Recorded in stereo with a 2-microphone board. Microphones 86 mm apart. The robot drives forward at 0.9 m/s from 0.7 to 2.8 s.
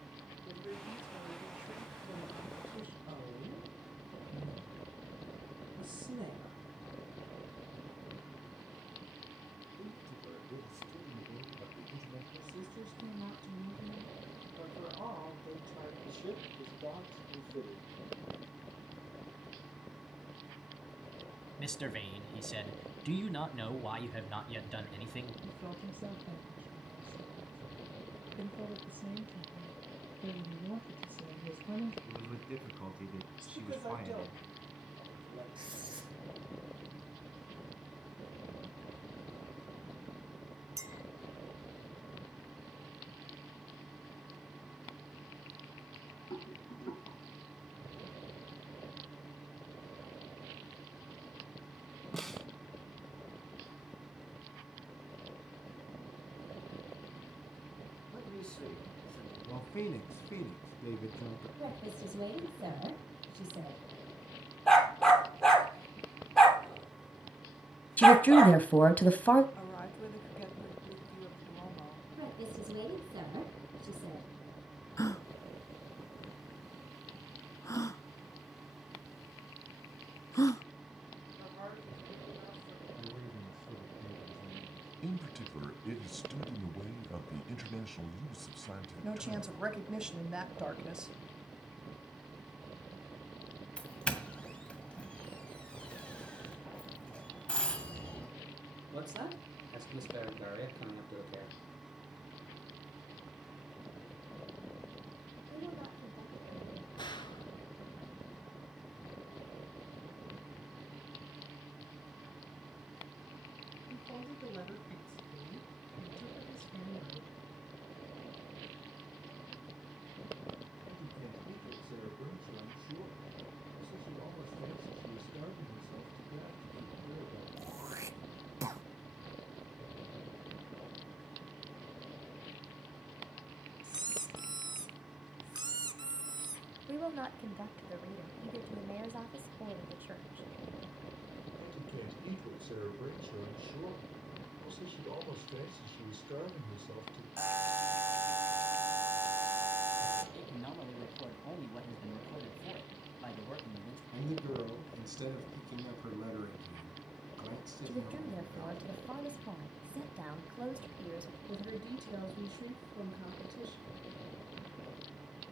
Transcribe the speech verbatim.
The babies are retrieved from Uncle Owen. A snare. Gutenberg is still moving, but the international sisters came out to meet him. But for all, they tried the ship was bought and fitted. Mister Vane, he said, do you not know why you have not yet done anything? He felt himself vanquish from himself. But he felt at the same time that when he wanted to say he was punished. It was with difficulty that she was quieted. Well, Phoenix, Phoenix, David jumped up. Breakfast is waiting, sir, she said. She withdrew, therefore, to the far... Arrived where they could get a good view of the Duomo. Breakfast is waiting, sir, she said. In particular, it has stood in the way of the international use of scientific... No chance of recognition in that darkness. What's that? That's Miss Berengaria coming up to the pair. He folded the letter fixedly and took up his pen and wrote. You can't think of Sarah Bernstein, I'm sure. So she almost thinks that she was starving herself to death to keep clear of that. We will not conduct the reading either to the mayor's office or to the church. You can't equal Sarah Bernstein, I'm sure. Also, she almost fancied she was starving herself to... It can normally record only what has been recorded for it by the working units. And the girl, instead of picking up her letter again, glanced at the... She withdrew, therefore, to the farthest point, set down, closed her ears, with her details retrieved from competition.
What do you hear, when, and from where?
0.5 s a woman speaking: 15° right (ahead or behind), 5.5 m; by 3.0 s 25° right (ahead or behind), 4 m
3.1 s a woman speaking: 65° right (ahead or behind), 3.5 m
9.8 s a man speaking: 35° right (ahead or behind), 5 m
12.3 s a woman speaking: 55° right (ahead or behind), 6 m
16.0 s a man speaking: 65° right (ahead or behind), 7 m
21.6 s a man speaking: 5° left (ahead or behind), 1.2 m
25.4 s a woman speaking: 20° right (ahead or behind), 5.5 m
32.1 s a man speaking: 15° right (ahead or behind), 1.5 m
33.4 s a woman speaking: 75° right (ahead or behind), 6.5 m
35.5 s writing: 65° right (ahead or behind), 6 m
40.8 s a clink: 40° right (ahead or behind), 1.3 m
46.3 s a rattle: 60° left (ahead or behind), 2 m
52.1 s a snare drum: 5° left (ahead or behind), 0.7 m
58.1 s a man speaking: 10° left (ahead or behind), 3 m
59.5 s a man speaking: 30° left (ahead or behind), 1.9 m
61.6 s a woman speaking: 50° right (ahead or behind), 6.5 m
64.7 s a dog barking: 5° left (ahead or behind), 2.5 m
68.0 s a woman speaking: 20° left (ahead or behind), 1.4 m
69.5 s a woman speaking: 20° left (ahead or behind), 1.1 m
72.2 s a woman speaking: 55° right (ahead or behind), 2.5 m
75.0 s a gasp: 40° left (ahead or behind), 0.5 m
81.4 s a woman speaking: 60° right (ahead or behind), 6.5 m
83.0 s a man speaking: 5° right (ahead or behind), 1.9 m
85.0 s a man speaking: centre (ahead or behind), 1.0 m
89.0 s a woman speaking: 10° right (ahead or behind), 1.0 m
93.8 s a doorbell: 15° left (ahead or behind), 1.8 m
98.9 s a man speaking: 55° right (ahead or behind), 5.5 m
105.5 s a woman speaking: 60° right (ahead or behind), 4.5 m
107.0 s a gunshot: 65° left (ahead or behind), 1.0 m
113.9 s a woman speaking: 10° left (ahead or behind), 4 m
120.8 s a man speaking: 75° right (ahead or behind), 3.5 m
127.6 s throat clearing: 40° right (ahead or behind), 0.7 m
133.8 s a squeak: 60° right (ahead or behind), 0.5 m
136.9 s a woman speaking: 20° right (ahead or behind), 1.0 m
141.6 s a man speaking: 70° right (ahead or behind), 5 m
147.4 s a buzzer: 25° right (ahead or behind), 1.2 m
150.3 s a man speaking: 15° left (ahead or behind), 1.5 m
154.1 s a man speaking: 50° right (ahead or behind), 2.5 m
157.8 s a woman speaking: 15° right (ahead or behind), 1.3 m
161.5 s a woman speaking: 55° right (ahead or behind), 4 m